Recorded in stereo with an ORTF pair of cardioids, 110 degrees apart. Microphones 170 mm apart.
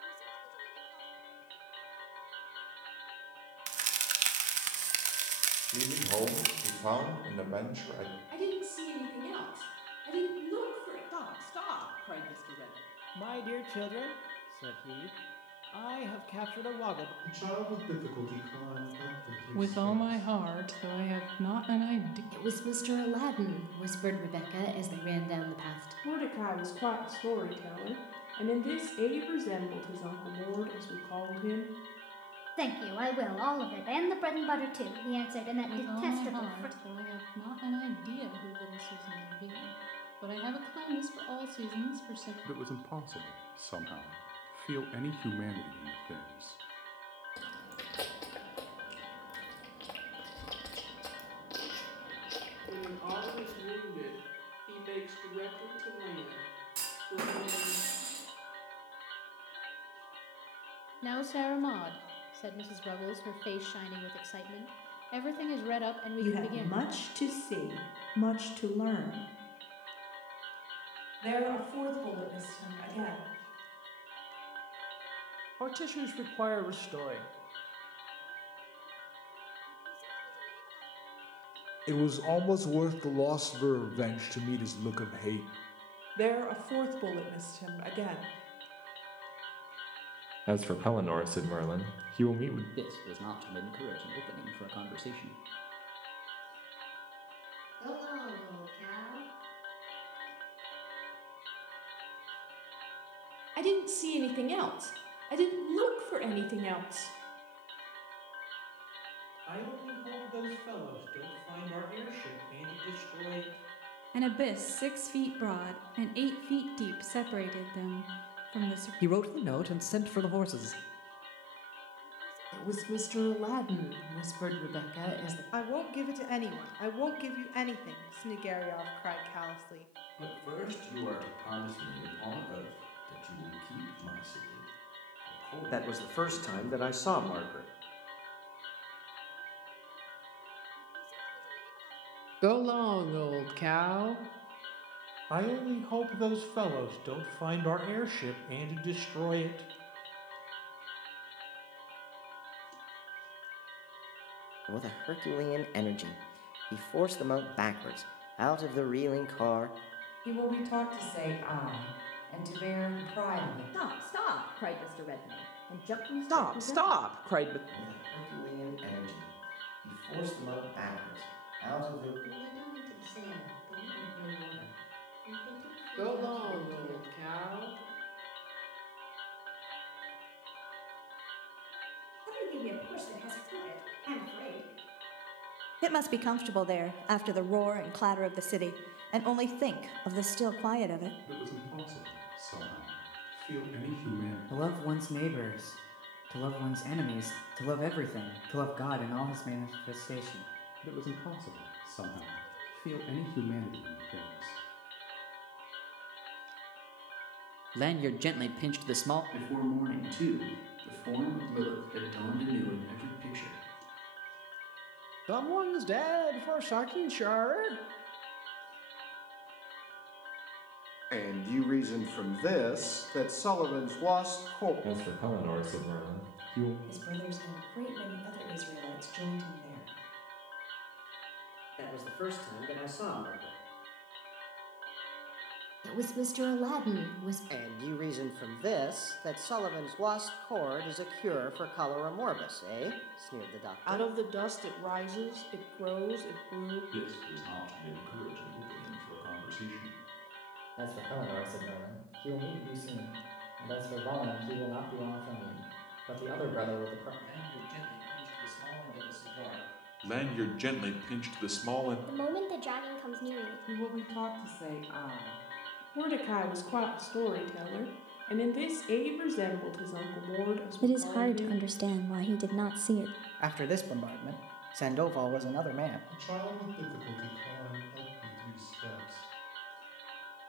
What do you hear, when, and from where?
3.7 s a crack: 50° right, 0.8 m
5.7 s a man speaking: 35° right, 1.9 m
8.3 s a woman speaking: 55° right, 2.5 m
11.1 s a woman speaking: 35° left, 1.7 m
13.2 s a man speaking: 45° left, 0.6 m
17.2 s a man speaking: 55° right, 2.5 m
19.6 s a woman speaking: 50° right, 0.8 m
22.3 s a woman speaking: 60° right, 1.1 m
26.0 s a woman speaking: 45° left, 1.6 m
32.6 s a woman speaking: 5° right, 1.0 m
35.7 s a woman speaking: 30° right, 1.1 m
42.5 s a man speaking: 10° right, 0.7 m
47.4 s chewing: 20° left, 1.3 m
52.7 s a woman speaking: 65° right, 3 m
56.8 s a clunk: 70° right, 1.9 m
61.0 s a woman speaking: 45° left, 0.8 m
66.2 s a woman speaking: 45° left, 1.5 m
71.2 s a woman speaking: 65° right, 3.5 m
75.6 s a woman speaking: 25° right, 0.9 m
81.9 s a man speaking: 20° left, 0.7 m
86.2 s a woman speaking: 55° right, 1.0 m
90.5 s a man speaking: 10° right, 0.7 m
92.8 s a man speaking: 35° right, 0.8 m
97.8 s a woman speaking: 60° right, 3.5 m
103.6 s a woman speaking: 45° right, 1.2 m
109.5 s a man speaking: 70° right, 3.5 m
114.1 s a woman speaking: 65° right, 0.7 m
119.0 s a man speaking: 65° left, 0.5 m
122.5 s a woman speaking: 15° left, 1.1 m
125.5 s a woman speaking: 45° left, 0.9 m
130.2 s a man speaking: 50° left, 2.5 m
135.7 s a man speaking: 20° left, 1.1 m
142.4 s a woman speaking: 55° right, 0.6 m
145.3 s a man speaking: 30° right, 1.0 m
154.7 s a man speaking: 60° left, 0.6 m
160.2 s a woman speaking: 50° left, 2.5 m
163.7 s a woman speaking: 50° left, 0.9 m
166.3 s a woman speaking: 20° right, 0.5 m
167.7 s a man speaking: 70° right, 4.5 m
172.2 s a woman speaking: 70° right, 4.5 m
176.0 s a woman speaking: 40° right, 2.0 m
182.3 s a woman speaking: 65° right, 4 m
185.8 s a woman speaking: 65° right, 0.6 m
191.2 s a man speaking: 70° right, 3 m
194.5 s a man speaking: 25° left, 0.9 m
200.8 s a man speaking: 65° left, 0.8 m
207.8 s a man speaking: 60° right, 0.5 m
209.3 s a man speaking: 70° right, 2.5 m
215.3 s a man speaking: 55° right, 0.6 m
221.1 s a man speaking: 15° left, 1.2 m
224.8 s a man speaking: 70° right, 1.1 m
226.9 s a woman speaking: 45° right, 2.5 m
231.8 s a man speaking: 65° left, 3 m
235.8 s a woman speaking: 25° right, 1.0 m
237.5 s a man speaking: 25° right, 0.7 m
243.9 s a woman speaking: 40° right, 0.9 m
246.9 s a man speaking: 65° right, 4 m
250.8 s a man speaking: 35° right, 1.9 m
257.2 s a man speaking: 70° right, 4 m
260.0 s a man speaking: straight ahead, 1.5 m
262.1 s a woman speaking: 35° right, 1.0 m
263.7 s a woman speaking: 20° left, 1.4 m
265.9 s a woman speaking: 40° left, 1.4 m
270.8 s a woman speaking: 25° right, 0.5 m
273.4 s a man speaking: 45° right, 0.8 m
276.1 s a man speaking: 50° right, 2.5 m